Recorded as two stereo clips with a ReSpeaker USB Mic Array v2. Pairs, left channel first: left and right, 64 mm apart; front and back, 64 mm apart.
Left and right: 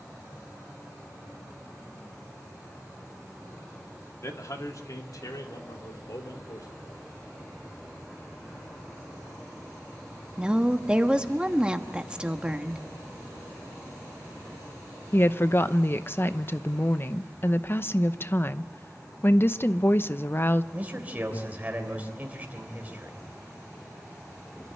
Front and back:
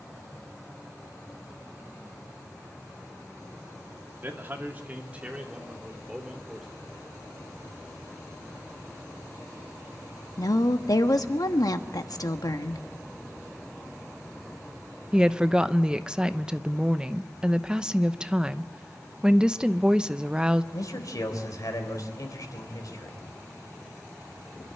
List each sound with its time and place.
4.2 s a man speaking: 125° left, 2.5 m; by 6.7 s 95° left, 3.5 m
10.4 s a woman speaking: 15° right, 1.2 m
15.1 s a woman speaking: 110° left, 0.7 m
20.7 s a man speaking: 25° right, 3.5 m